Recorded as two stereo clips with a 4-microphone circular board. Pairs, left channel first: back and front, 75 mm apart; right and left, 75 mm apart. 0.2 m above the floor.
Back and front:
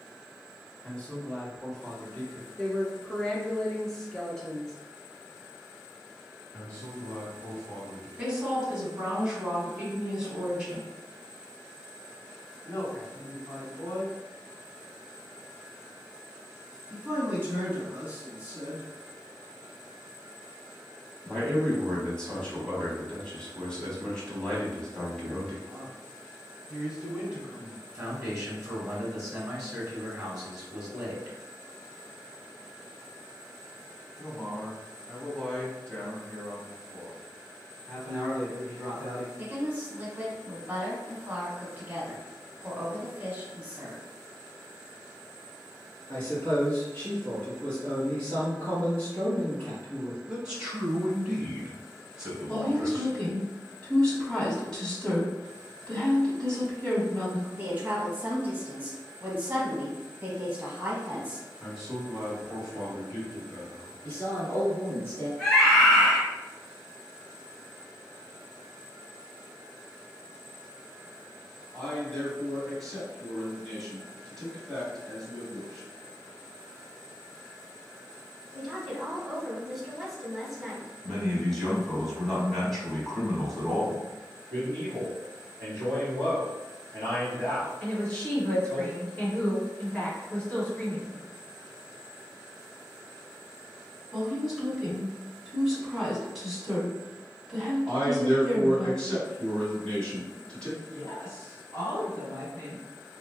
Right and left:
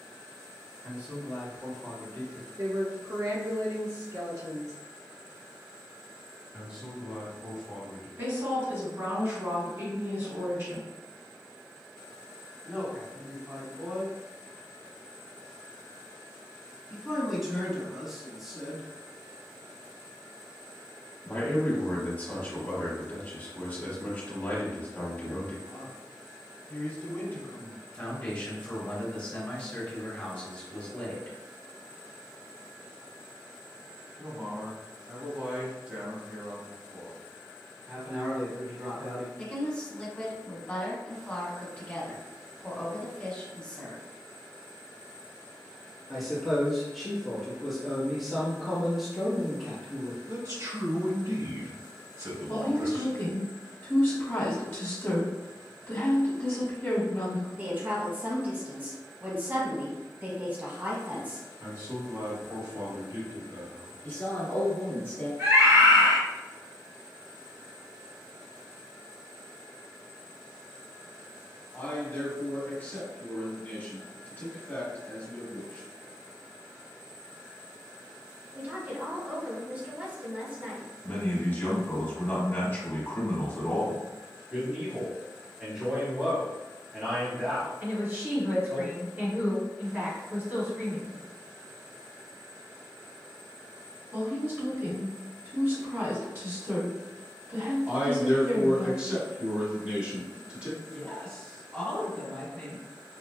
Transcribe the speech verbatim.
I'm so glad poor Father did it. They were perambulating skeletons. I'm so glad poor Father did it. Basalt is a brownish rock of igneous origin. No, you find boy. He finally turned to us and said, by every word that Sancho uttered, the Duchess was as much delighted as Don Quixote. Ah, here is the winter. Foundation for one of the semicircular houses was laid. No more. I will lie down here on the floor. Half an hour later, we drop out. Thicken this liquid with butter and flour cooked together. Pour over the fish and serve. I suppose she thought it was only some common strolling cat who would. That's true indeed, said the While he was cooking, too surprised to stir, the hand disappeared none. They had traveled some distance when suddenly they faced a high fence. I'm so glad poor Father did that. He saw an old woman stand. I therefore accept your resignation to take effect as we have wished. We talked it all over with Mister Weston last night. Many of these young fellows were not naturally criminals at all. Good and evil, and joy and woe, and I am thou. And it was she who had screamed, and who, in fact, was still screaming. While he was looking, too surprised to stir, the hand I therefore accept your resignation to take. Yes, all of them, I think.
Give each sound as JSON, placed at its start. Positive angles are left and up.
{"t": 0.8, "sound": "a man speaking", "azimuth_deg": 115, "distance_m": 1.4}
{"t": 2.6, "sound": "a woman speaking", "azimuth_deg": 100, "distance_m": 1.9}
{"t": 6.5, "sound": "a man speaking", "azimuth_deg": 150, "distance_m": 1.6}
{"t": 8.2, "sound": "a woman speaking", "azimuth_deg": 65, "distance_m": 2.0}
{"t": 12.6, "sound": "a man speaking", "azimuth_deg": 145, "distance_m": 1.8}
{"t": 16.9, "sound": "a man speaking", "azimuth_deg": 5, "distance_m": 1.5}
{"t": 21.2, "sound": "a man speaking", "azimuth_deg": -115, "distance_m": 1.2}
{"t": 25.6, "sound": "a man speaking", "azimuth_deg": -70, "distance_m": 1.2}
{"t": 27.9, "sound": "a man speaking", "azimuth_deg": -55, "distance_m": 1.3}
{"t": 34.2, "sound": "a man speaking", "azimuth_deg": 120, "distance_m": 1.0}
{"t": 37.9, "sound": "a man speaking", "azimuth_deg": 80, "distance_m": 1.3}
{"t": 39.4, "sound": "a woman speaking", "azimuth_deg": -35, "distance_m": 1.3}
{"t": 46.1, "sound": "a man speaking", "azimuth_deg": 175, "distance_m": 1.0}
{"t": 50.3, "sound": "a man speaking", "azimuth_deg": 80, "distance_m": 1.7}
{"t": 52.5, "sound": "a woman speaking", "azimuth_deg": -120, "distance_m": 1.3}
{"t": 57.6, "sound": "a woman speaking", "azimuth_deg": 45, "distance_m": 1.2}
{"t": 61.6, "sound": "a man speaking", "azimuth_deg": 85, "distance_m": 1.9}
{"t": 64.0, "sound": "a man speaking", "azimuth_deg": -130, "distance_m": 1.1}
{"t": 65.4, "sound": "a scream", "azimuth_deg": 110, "distance_m": 1.3}
{"t": 71.7, "sound": "a man speaking", "azimuth_deg": -105, "distance_m": 1.5}
{"t": 78.5, "sound": "a woman speaking", "azimuth_deg": 90, "distance_m": 1.1}
{"t": 81.0, "sound": "a man speaking", "azimuth_deg": -100, "distance_m": 1.1}
{"t": 84.5, "sound": "a man speaking", "azimuth_deg": 155, "distance_m": 1.4}
{"t": 87.8, "sound": "a woman speaking", "azimuth_deg": 125, "distance_m": 1.5}
{"t": 94.1, "sound": "a woman speaking", "azimuth_deg": 85, "distance_m": 1.6}
{"t": 97.9, "sound": "a man speaking", "azimuth_deg": 125, "distance_m": 1.7}
{"t": 100.9, "sound": "a woman speaking", "azimuth_deg": -160, "distance_m": 1.8}